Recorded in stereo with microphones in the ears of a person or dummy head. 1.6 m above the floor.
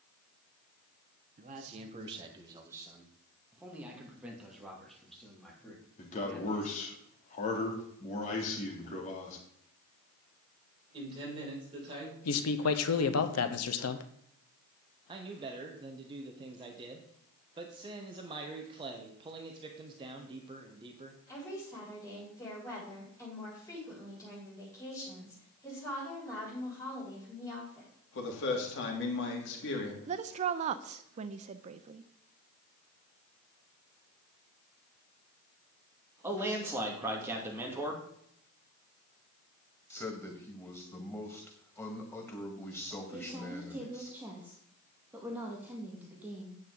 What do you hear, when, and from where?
1.4 s a man speaking: 45° right (ahead or behind), 1.1 m; by 7.0 s 5° left (ahead or behind), 4 m
6.0 s a man speaking: 45° left (ahead or behind), 3 m
10.9 s a man speaking: 30° right (ahead or behind), 5.5 m
12.2 s a man speaking: 75° left (ahead or behind), 0.9 m
15.1 s a man speaking: 25° right (ahead or behind), 1.1 m
21.3 s a woman speaking: 15° left (ahead or behind), 7 m
28.1 s a man speaking: 70° left (ahead or behind), 2.5 m
30.1 s a woman speaking: 35° right (ahead or behind), 0.5 m
36.2 s a man speaking: 10° right (ahead or behind), 2 m
39.9 s a man speaking: 10° left (ahead or behind), 1.8 m
43.1 s a woman speaking: 10° right (ahead or behind), 1.9 m